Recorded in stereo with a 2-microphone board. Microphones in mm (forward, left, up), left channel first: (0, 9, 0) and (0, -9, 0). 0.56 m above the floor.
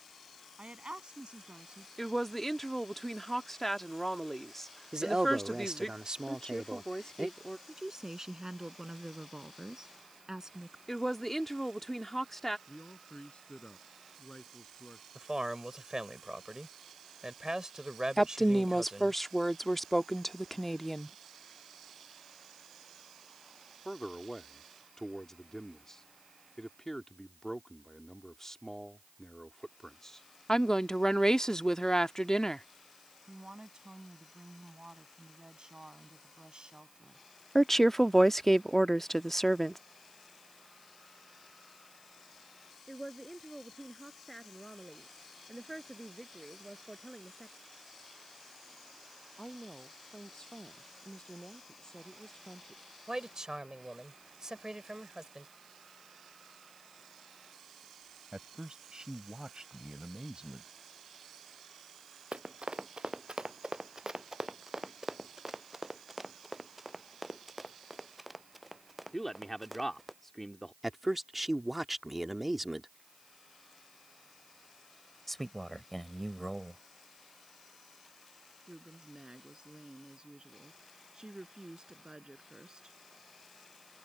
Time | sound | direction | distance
0.6 | a woman speaking | 70° right (ahead or behind) | ?
2.0 | a woman speaking | 20° left (ahead or behind) | ?
4.9 | a man speaking | 45° right (ahead or behind) | ?
6.3 | a woman speaking | 45° left (ahead or behind) | ?
7.7 | a woman speaking | 30° right (ahead or behind) | ?
10.9 | a woman speaking | 20° left (ahead or behind) | ?
12.7 | a man speaking | 80° left | ?
15.2 | a man speaking | 35° right (ahead or behind) | ?
18.2 | a woman speaking | 15° left (ahead or behind) | ?
23.9 | a man speaking | 30° left (ahead or behind) | ?
30.5 | a woman speaking | 40° left (ahead or behind) | ?
33.3 | a woman speaking | 55° right (ahead or behind) | ?
37.5 | a woman speaking | 20° left (ahead or behind) | ?
42.9 | a woman speaking | 15° left (ahead or behind) | ?
49.4 | a woman speaking | 40° left (ahead or behind) | ?
53.1 | a man speaking | 40° right (ahead or behind) | ?
58.3 | a man speaking | 55° right (ahead or behind) | ?
62.3 | running footsteps | 75° right (ahead or behind) | ?
69.1 | a man speaking | 15° left (ahead or behind) | ?
70.8 | a man speaking | 5° right (ahead or behind) | ?
75.3 | a man speaking | 10° left (ahead or behind) | ?
78.7 | a woman speaking | 50° right (ahead or behind) | ?